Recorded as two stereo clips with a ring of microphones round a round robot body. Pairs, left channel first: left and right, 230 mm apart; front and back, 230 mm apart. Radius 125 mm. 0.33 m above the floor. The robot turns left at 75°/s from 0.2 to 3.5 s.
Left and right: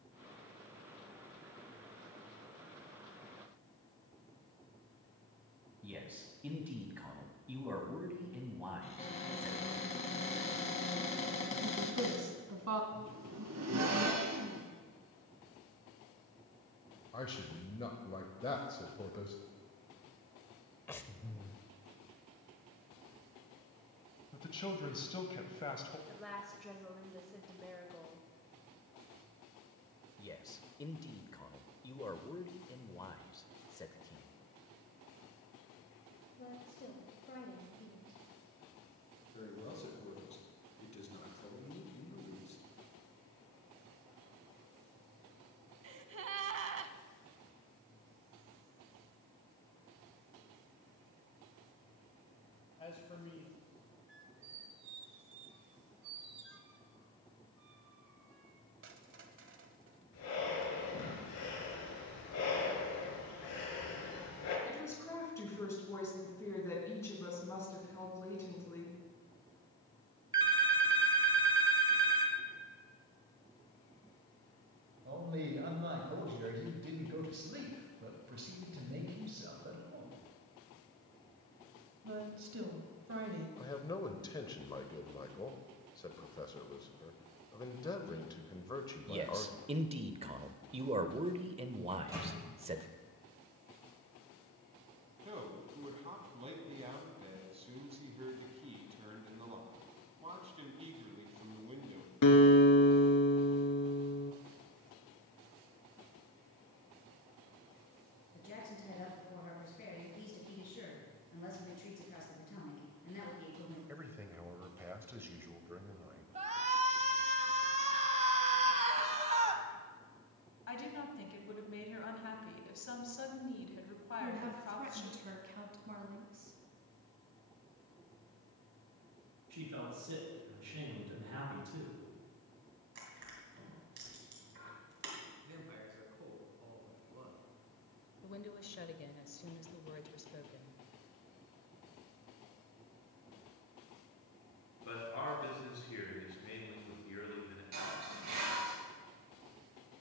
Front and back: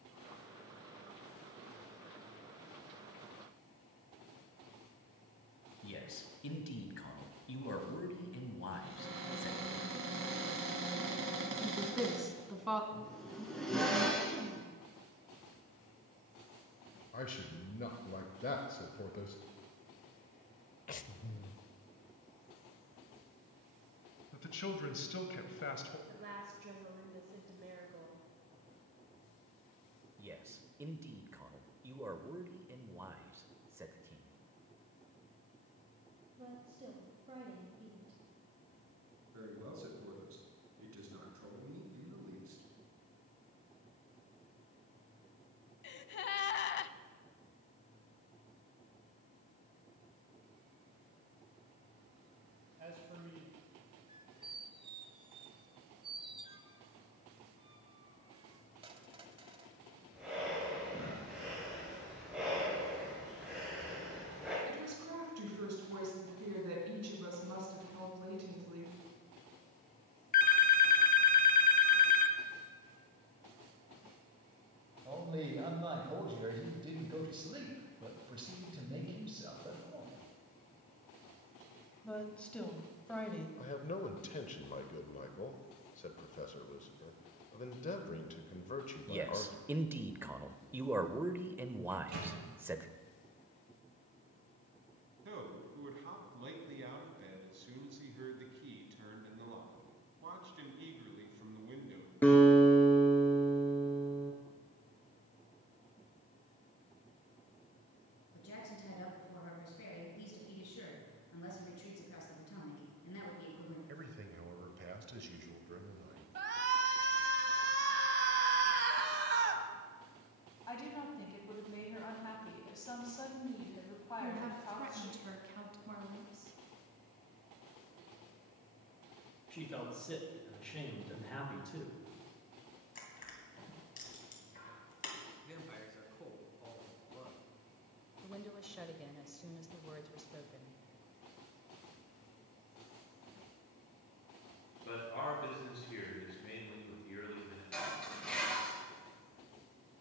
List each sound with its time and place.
5.8 s a man speaking: 5° right, 2 m
8.8 s a cupboard door: 150° left, 2.5 m
11.6 s a woman speaking: 90° right, 2.5 m
12.9 s a zipper: 90° right, 3 m
17.1 s a man speaking: 30° left, 1.1 m
20.9 s breathing: 15° left, 0.6 m
24.3 s a man speaking: 25° left, 1.6 m
26.1 s a woman speaking: straight behind, 1.6 m
30.2 s a man speaking: 125° left, 0.9 m
36.4 s a woman speaking: 120° left, 2.0 m
39.3 s a man speaking: 150° left, 4 m
45.8 s a gasp: 45° right, 0.6 m
52.8 s a man speaking: 145° left, 1.7 m
54.1 s a squeak: 115° right, 1.1 m
60.1 s breathing: 95° left, 5 m
64.7 s a woman speaking: 170° left, 4.5 m
70.3 s a phone ringing: 25° right, 1.0 m
75.0 s a man speaking: 115° right, 2 m
82.0 s a woman speaking: 85° right, 2.5 m
83.6 s a man speaking: 30° left, 1.1 m
89.1 s a man speaking: 110° right, 0.9 m
91.9 s a microwave: 165° right, 6.5 m
95.2 s a man speaking: 150° right, 2.5 m
102.2 s a guitar: 85° left, 1.8 m
108.3 s a woman speaking: 30° left, 5.5 m
113.9 s a man speaking: 165° right, 1.7 m
116.3 s a shout: 145° right, 1.9 m
120.7 s a woman speaking: 70° left, 2.5 m
124.2 s a woman speaking: 140° right, 2.5 m
129.5 s a man speaking: 85° right, 6 m
132.9 s crushing: 50° right, 3 m
135.4 s a man speaking: 85° right, 3.5 m
138.2 s a woman speaking: 90° left, 1.1 m
144.8 s a man speaking: 55° left, 4.5 m
147.7 s dishes clattering: 85° right, 4.5 m